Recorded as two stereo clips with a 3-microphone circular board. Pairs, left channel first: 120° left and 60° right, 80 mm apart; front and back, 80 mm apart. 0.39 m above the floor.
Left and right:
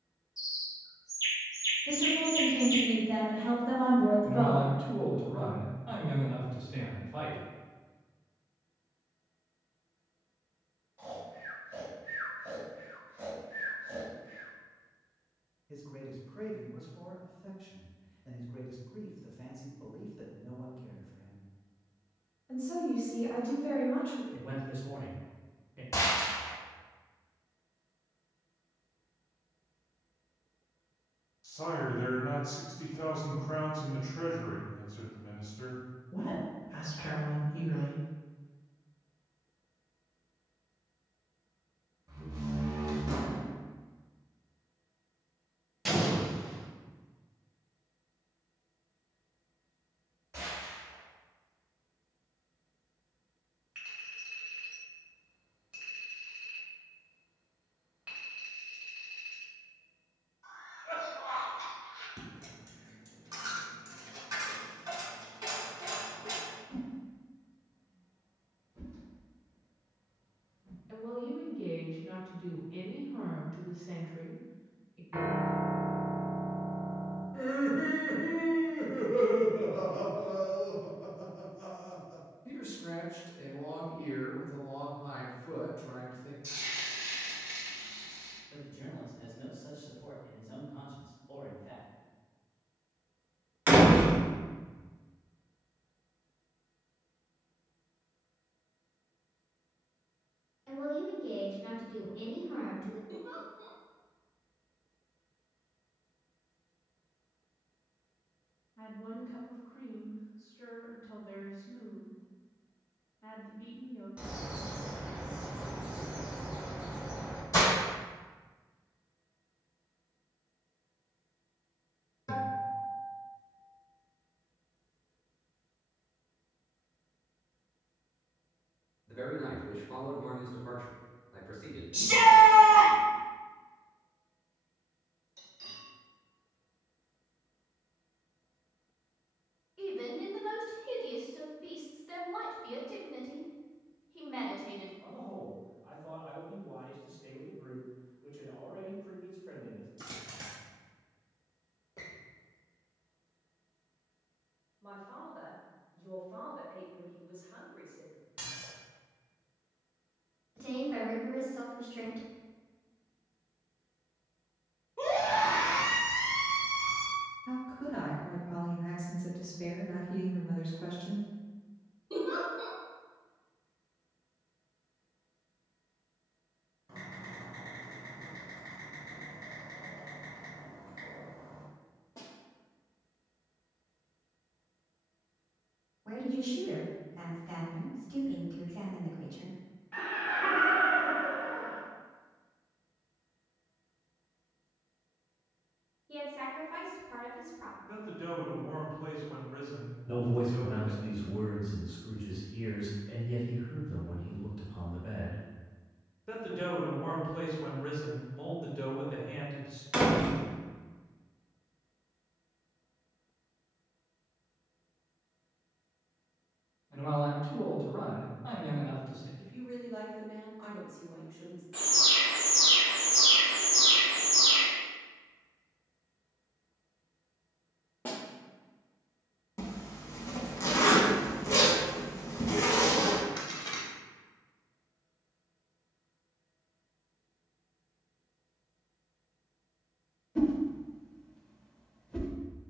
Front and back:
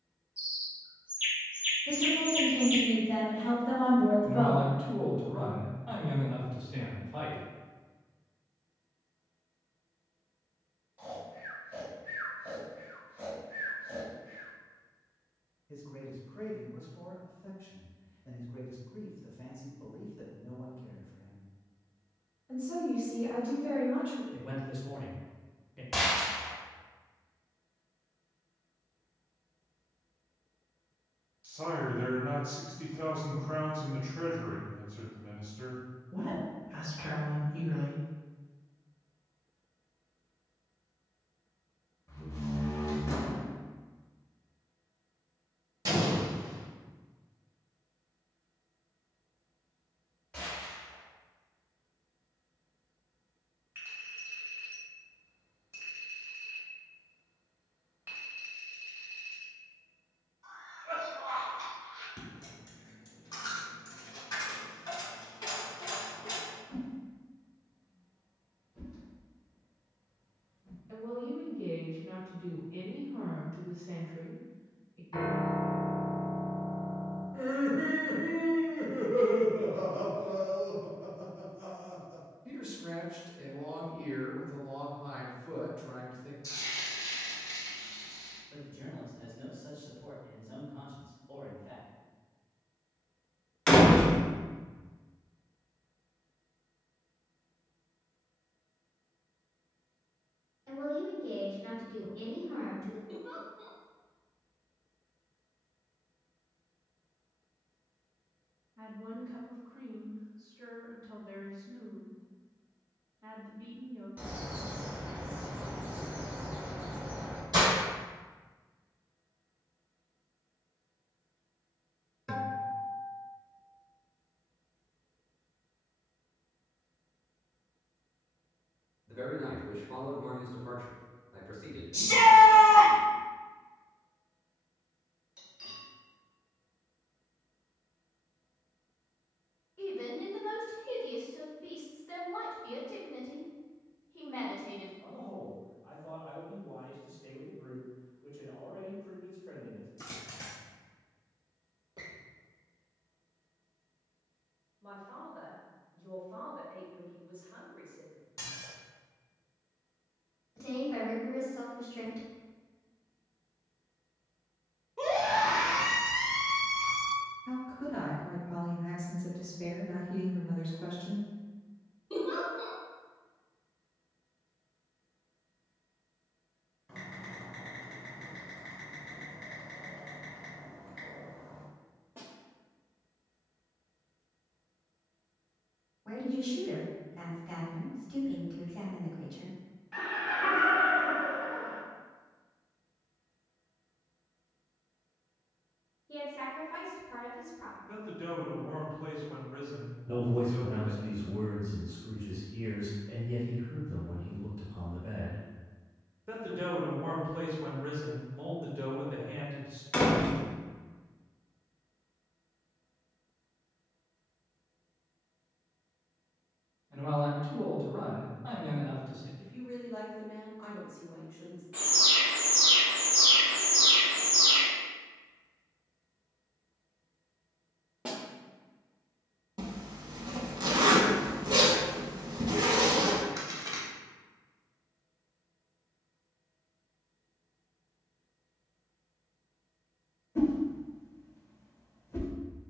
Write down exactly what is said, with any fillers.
Discipline came to meet them and help them on board the And while boat. I'm too old to run, I'm young enough to stand and fight. His greatest craving was for affection, and his greatest grief the fancied belief that no one cared for him. And so, you see, I do very much. It went this morning. It... Sire, there are not sixty thousand crowns in the treasury, answered the minister. What? Asked Caroline eagerly. And will you engage not to do any harm to the sentry? Peter scratched a long ear with a long hind foot, trying to think. But the journalist has no such support in his own conscience or in fact. And will you engage not to do any harm to the... Add one cup of cream, stir until very smooth. Add the beaten yolk. The very night which followed Martin's departure, I proceeded... Shut! Even in the most hideous of beasts there might be a dignity. He meditated. On the whole, I thought I would be wise to stay with a group which had already proved its friendliness. My father, your father ate when he was hungry, Cedric. Attained by rigorous self-restraint. How could I? Cried Polly in accents of despair, not heeding her mother's question. Where did you shoot her? Asked Catherine, stooping to examine the creature. He had sacrificed part of his property. Let the dough in a warm place when risen. No voice pronounced these words in Scrooge's ears, and yet he heard them when he looked upon the bed. Set the dough in a warm place when risen. Mold the dough with the hand into... And while I'm too old to run, I'm young enough to stand. If you really like the man, I don't see why you shouldn't...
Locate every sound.
0.4 s a bird: 110° left, 0.6 m
1.9 s a woman speaking: 40° right, 1.3 m
4.2 s a man speaking: 120° right, 1.3 m
11.0 s snoring: 115° right, 1.4 m
15.7 s a man speaking: 25° left, 1.0 m
22.5 s a woman speaking: 155° left, 0.9 m
24.3 s a man speaking: 90° right, 0.9 m
25.9 s a gunshot: 90° left, 0.6 m
31.4 s a man speaking: 120° left, 1.4 m
36.1 s a woman speaking: 130° left, 1.3 m
42.1 s a door slam: 40° right, 0.8 m
45.9 s an explosion: 150° right, 0.7 m
50.3 s a gunshot: 70° right, 1.8 m
53.8 s a clink: 135° right, 1.5 m
60.4 s a cough: 160° left, 1.6 m
62.2 s a dropped coin: 30° right, 1.3 m
66.7 s a whoosh: 95° right, 1.5 m
70.9 s a woman speaking: 145° right, 1.5 m
75.1 s a piano: 5° right, 1.4 m
77.3 s laughter: 175° right, 0.8 m
82.5 s a man speaking: 115° left, 1.0 m
86.4 s frying: 15° right, 1.0 m
88.5 s a man speaking: 150° left, 1.3 m
93.7 s a door slam: 65° right, 0.7 m
100.7 s a woman speaking: 165° right, 1.6 m
103.1 s a giggle: 95° right, 0.7 m
108.8 s a woman speaking: 165° left, 1.8 m
114.2 s a bird: 125° right, 0.7 m
117.5 s breaking glass: 165° left, 1.9 m
122.3 s a guitar: 90° left, 0.8 m
129.1 s a man speaking: 175° left, 1.4 m
131.9 s a shout: straight ahead, 1.4 m
135.4 s cutlery clinking: 100° right, 1.2 m
139.8 s a woman speaking: 5° left, 1.3 m
145.0 s a man speaking: 5° right, 1.6 m
150.0 s a dropped coin: 45° right, 1.0 m
152.0 s a squeak: 160° left, 1.3 m
154.8 s a man speaking: 120° right, 1.1 m
158.4 s dishes clattering: straight ahead, 1.0 m
160.6 s a woman speaking: 10° right, 1.8 m
165.0 s a scream: 105° left, 0.9 m
167.5 s a woman speaking: 60° left, 0.8 m
172.1 s a giggle: 75° right, 1.4 m
176.9 s typing on a keyboard: 90° right, 1.6 m
182.2 s a snare drum: 135° left, 0.9 m
186.1 s a woman speaking: 90° right, 1.7 m
189.9 s laughter: 95° left, 0.8 m
196.1 s a woman speaking: 30° right, 1.4 m
197.9 s a man speaking: 40° right, 1.4 m
200.1 s a man speaking: 150° right, 1.5 m
206.3 s a man speaking: straight behind, 0.8 m
209.9 s a door slam: 15° right, 0.5 m
216.9 s a man speaking: 145° left, 1.7 m
219.4 s a woman speaking: 40° right, 1.3 m
221.7 s an alarm: 140° right, 1.7 m
228.1 s a snare drum: 125° left, 0.6 m
229.6 s a zipper: 165° left, 0.5 m
233.4 s a crack: 145° left, 0.6 m
240.3 s a whoosh: 40° left, 0.5 m